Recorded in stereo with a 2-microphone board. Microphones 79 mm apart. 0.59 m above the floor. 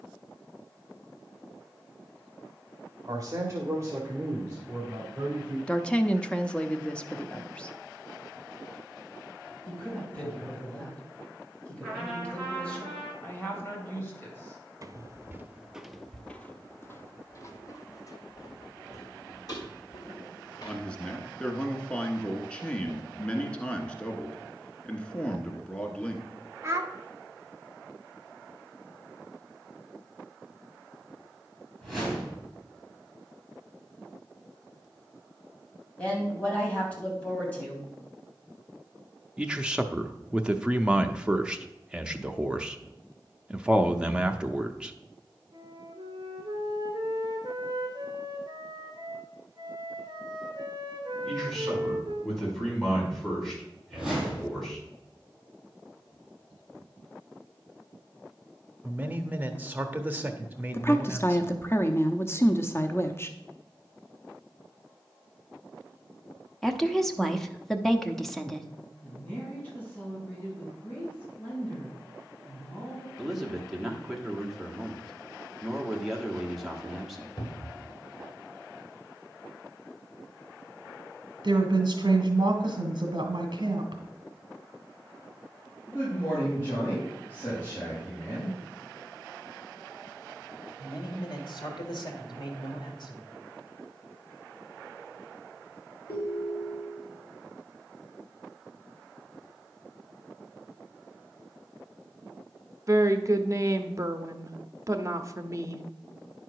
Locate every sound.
3.0 s a man speaking: 45° right (ahead or behind), 1.2 m; by 5.6 s 15° right (ahead or behind), 2.5 m
5.7 s a woman speaking: 10° left (ahead or behind), 0.6 m
9.7 s a man speaking: 15° left (ahead or behind), 3.5 m
11.8 s a trumpet: 10° left (ahead or behind), 4.5 m
13.2 s a woman speaking: 25° left (ahead or behind), 2.5 m
14.8 s footsteps: 40° right (ahead or behind), 0.7 m; by 21.6 s 50° left (ahead or behind), 3 m
20.6 s a man speaking: 15° left (ahead or behind), 1.4 m
26.6 s a child speaking: 35° right (ahead or behind), 1.2 m
31.8 s a whoosh: centre (ahead or behind), 5 m
36.0 s a woman speaking: 15° left (ahead or behind), 3.5 m
39.4 s a man speaking: 10° right (ahead or behind), 0.7 m
45.5 s a flute: 60° right (ahead or behind), 2 m
51.2 s a man speaking: 5° left (ahead or behind), 5.5 m
53.9 s a whoosh: 5° right (ahead or behind), 4.5 m
58.8 s a man speaking: 20° right (ahead or behind), 0.9 m
60.7 s a woman speaking: 30° left (ahead or behind), 0.7 m
66.6 s a woman speaking: 5° left (ahead or behind), 0.8 m
69.0 s a woman speaking: 20° left (ahead or behind), 5 m
73.2 s a man speaking: 5° right (ahead or behind), 1.5 m
77.4 s a cupboard door: 65° left (ahead or behind), 1.2 m
81.4 s a woman speaking: 60° right (ahead or behind), 2 m
85.9 s a man speaking: 25° left (ahead or behind), 4.5 m
90.8 s a man speaking: 60° left (ahead or behind), 1.9 m
96.1 s a ringtone: 35° left (ahead or behind), 4 m
102.9 s a woman speaking: 35° right (ahead or behind), 0.9 m